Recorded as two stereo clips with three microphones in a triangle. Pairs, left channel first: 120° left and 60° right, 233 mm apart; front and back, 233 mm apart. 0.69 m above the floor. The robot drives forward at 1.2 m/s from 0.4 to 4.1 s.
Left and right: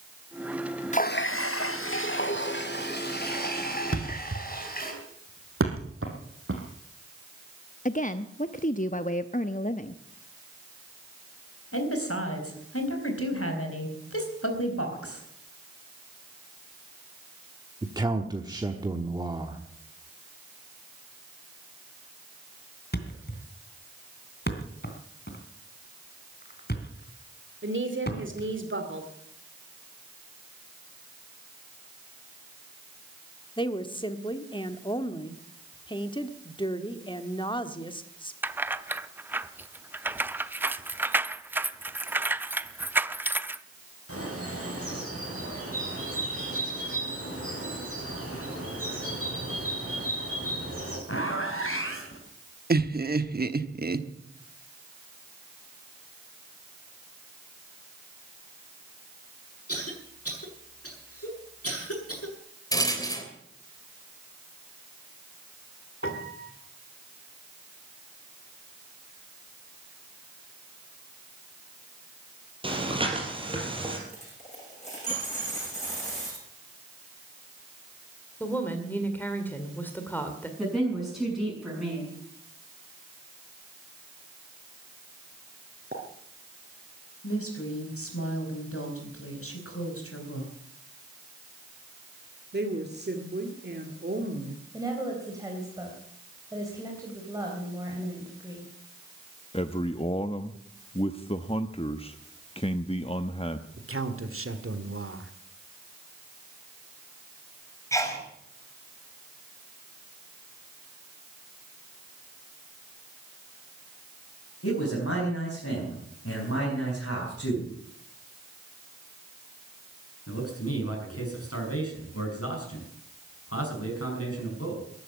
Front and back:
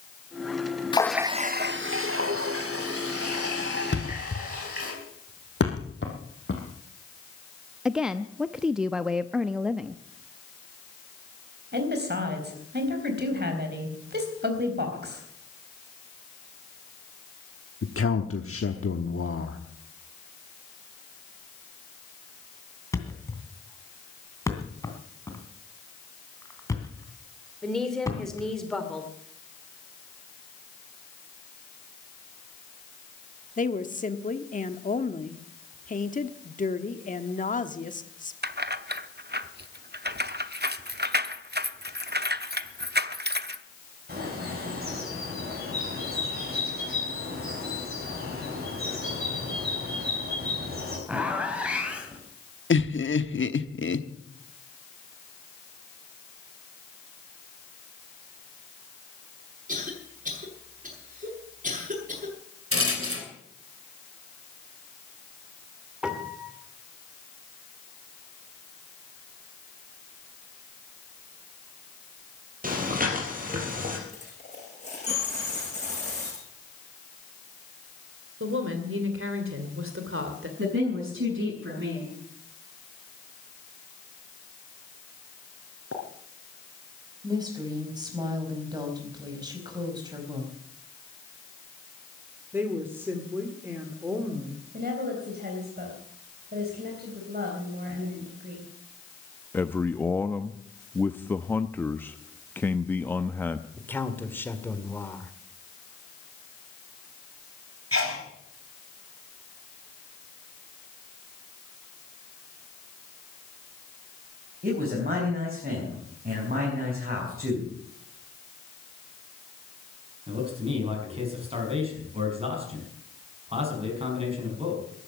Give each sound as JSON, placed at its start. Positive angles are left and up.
{"t": 0.9, "sound": "a running tap", "azimuth_deg": 70, "distance_m": 0.7}
{"t": 3.9, "sound": "a thud", "azimuth_deg": -35, "distance_m": 3.0}
{"t": 7.8, "sound": "a woman speaking", "azimuth_deg": 95, "distance_m": 0.6}
{"t": 11.7, "sound": "a woman speaking", "azimuth_deg": 135, "distance_m": 4.0}
{"t": 17.8, "sound": "a man speaking", "azimuth_deg": 10, "distance_m": 1.1}
{"t": 22.9, "sound": "a thud", "azimuth_deg": 75, "distance_m": 2.5}
{"t": 27.6, "sound": "a woman speaking", "azimuth_deg": -90, "distance_m": 2.5}
{"t": 33.6, "sound": "a woman speaking", "azimuth_deg": 55, "distance_m": 1.3}
{"t": 38.4, "sound": "keys jangling", "azimuth_deg": -140, "distance_m": 0.6}
{"t": 44.1, "sound": "a bird", "azimuth_deg": 135, "distance_m": 6.0}
{"t": 51.1, "sound": "a zipper", "azimuth_deg": 95, "distance_m": 3.5}
{"t": 52.7, "sound": "laughter", "azimuth_deg": -20, "distance_m": 1.0}
{"t": 59.7, "sound": "a cough", "azimuth_deg": 125, "distance_m": 9.0}
{"t": 62.7, "sound": "a rattle", "azimuth_deg": -165, "distance_m": 3.0}
{"t": 66.0, "sound": "a piano", "azimuth_deg": 95, "distance_m": 2.5}
{"t": 72.6, "sound": "breathing", "azimuth_deg": -130, "distance_m": 3.5}
{"t": 74.1, "sound": "a dropped coin", "azimuth_deg": 60, "distance_m": 7.0}
{"t": 78.4, "sound": "a woman speaking", "azimuth_deg": -160, "distance_m": 2.5}
{"t": 80.6, "sound": "a woman speaking", "azimuth_deg": -150, "distance_m": 7.5}
{"t": 85.9, "sound": "a pop", "azimuth_deg": -10, "distance_m": 3.0}
{"t": 87.2, "sound": "a woman speaking", "azimuth_deg": 105, "distance_m": 5.0}
{"t": 92.5, "sound": "a woman speaking", "azimuth_deg": -100, "distance_m": 1.9}
{"t": 94.7, "sound": "a woman speaking", "azimuth_deg": -135, "distance_m": 3.5}
{"t": 99.5, "sound": "a man speaking", "azimuth_deg": 75, "distance_m": 0.6}
{"t": 103.8, "sound": "a man speaking", "azimuth_deg": -80, "distance_m": 1.7}
{"t": 107.9, "sound": "a sneeze", "azimuth_deg": -165, "distance_m": 4.5}
{"t": 114.6, "sound": "a man speaking", "azimuth_deg": 130, "distance_m": 5.0}
{"t": 120.3, "sound": "a man speaking", "azimuth_deg": 115, "distance_m": 5.5}